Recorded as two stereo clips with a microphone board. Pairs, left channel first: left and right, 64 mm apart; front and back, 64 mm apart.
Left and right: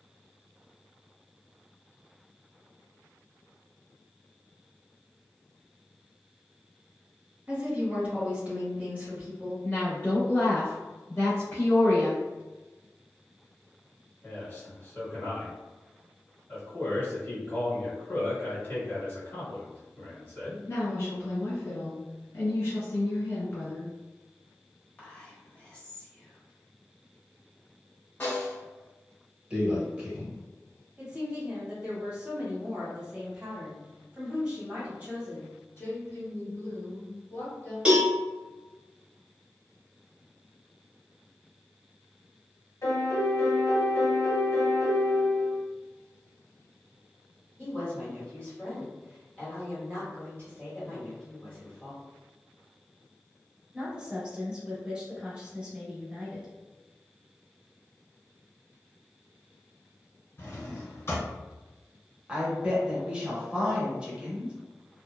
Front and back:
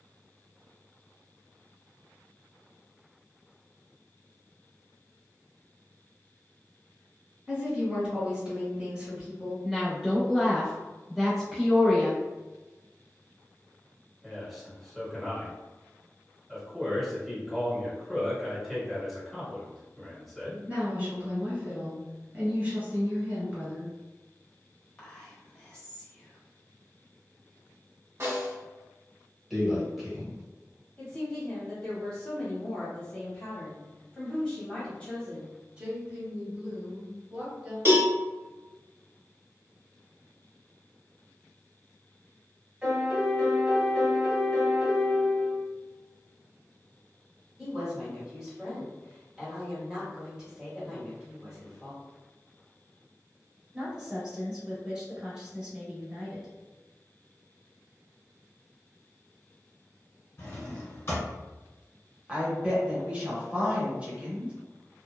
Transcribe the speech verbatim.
As if you weren't always doing things for people. Now don't laugh. That's Peoria. Yes, so can I. Of course, if he'd called me a crook, I'd take that as a compliment, Rand said. Now I shall play my fiddle, and you shall sing your hymn, brother. I miss you. Daylight came. It seemed to him that there were so many more of the same pattern, from whom she might have chosen. J. Pigmy Blue walked down... He was my nephew's friend, and I am not going to say that my nephew was in fault. Not the substance with which the consciousness may be united. I bet that we shall find chickens.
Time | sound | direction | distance
7.5 | a woman speaking | 120° right | 1.5 m
9.6 | a woman speaking | 90° left | 0.9 m
14.2 | a man speaking | 85° left | 1.3 m
20.7 | a woman speaking | 130° left | 1.7 m
25.0 | whispering | 60° left | 1.2 m
28.2 | a snare drum | 140° left | 1.0 m
29.5 | a man speaking | 90° right | 1.0 m
31.0 | a woman speaking | 45° right | 1.5 m
35.8 | a woman speaking | 115° left | 1.3 m
37.9 | a cowbell | 155° right | 1.0 m
42.8 | a piano | 110° left | 1.2 m
47.6 | a woman speaking | 110° left | 1.6 m
53.7 | a woman speaking | 130° right | 0.9 m
60.4 | a drawer | 50° left | 1.3 m
62.3 | a woman speaking | 140° right | 0.9 m